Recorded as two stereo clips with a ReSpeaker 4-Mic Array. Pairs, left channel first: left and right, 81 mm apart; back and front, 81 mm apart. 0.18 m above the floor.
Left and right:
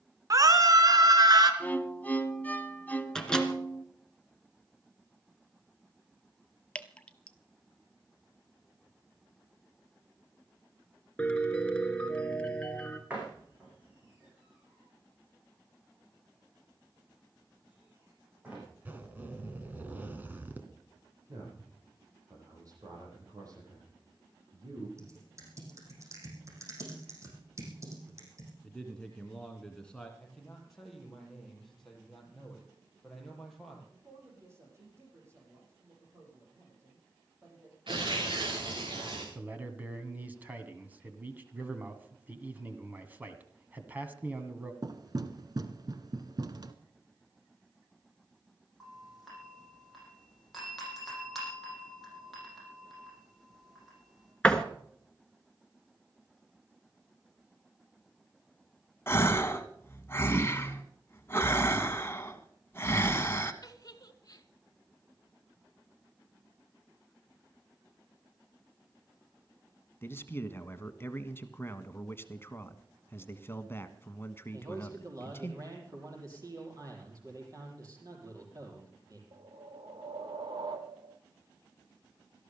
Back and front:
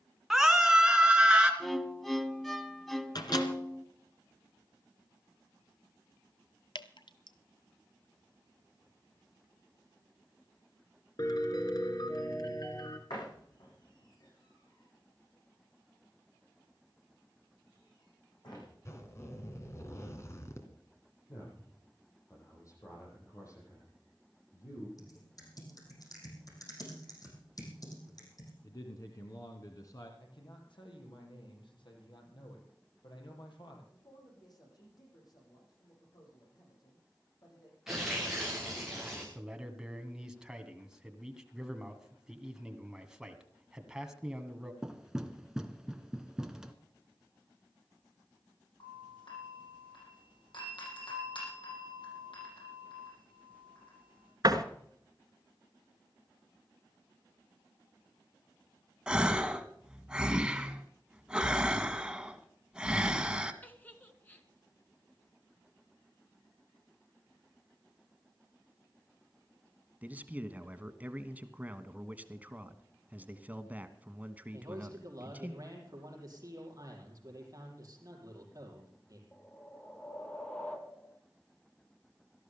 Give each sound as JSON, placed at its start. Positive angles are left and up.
{"t": 0.3, "sound": "a scream", "azimuth_deg": -85, "distance_m": 1.9}
{"t": 1.6, "sound": "a violin", "azimuth_deg": 95, "distance_m": 0.8}
{"t": 3.1, "sound": "a microwave", "azimuth_deg": 170, "distance_m": 2.0}
{"t": 6.8, "sound": "dripping", "azimuth_deg": 165, "distance_m": 0.8}
{"t": 11.2, "sound": "a piano", "azimuth_deg": 165, "distance_m": 1.8}
{"t": 13.1, "sound": "a door slam", "azimuth_deg": -160, "distance_m": 8.5}
{"t": 18.9, "sound": "a zipper", "azimuth_deg": -150, "distance_m": 2.0}
{"t": 21.3, "sound": "a man speaking", "azimuth_deg": -130, "distance_m": 9.0}
{"t": 25.0, "sound": "typing on a keyboard", "azimuth_deg": -140, "distance_m": 5.0}
{"t": 28.6, "sound": "a man speaking", "azimuth_deg": 165, "distance_m": 1.4}
{"t": 30.2, "sound": "a man speaking", "azimuth_deg": 180, "distance_m": 4.5}
{"t": 33.9, "sound": "a man speaking", "azimuth_deg": -145, "distance_m": 8.5}
{"t": 37.9, "sound": "tearing paper", "azimuth_deg": -85, "distance_m": 5.5}
{"t": 39.4, "sound": "a man speaking", "azimuth_deg": -70, "distance_m": 1.7}
{"t": 44.8, "sound": "knocking", "azimuth_deg": -80, "distance_m": 1.2}
{"t": 48.8, "sound": "a doorbell", "azimuth_deg": 180, "distance_m": 9.0}
{"t": 54.4, "sound": "a door slam", "azimuth_deg": 15, "distance_m": 1.4}
{"t": 59.1, "sound": "a gasp", "azimuth_deg": 70, "distance_m": 1.2}
{"t": 63.6, "sound": "a giggle", "azimuth_deg": 115, "distance_m": 1.1}
{"t": 70.0, "sound": "a man speaking", "azimuth_deg": 55, "distance_m": 1.2}
{"t": 74.5, "sound": "a man speaking", "azimuth_deg": -45, "distance_m": 5.5}
{"t": 79.3, "sound": "a whoosh", "azimuth_deg": -110, "distance_m": 1.2}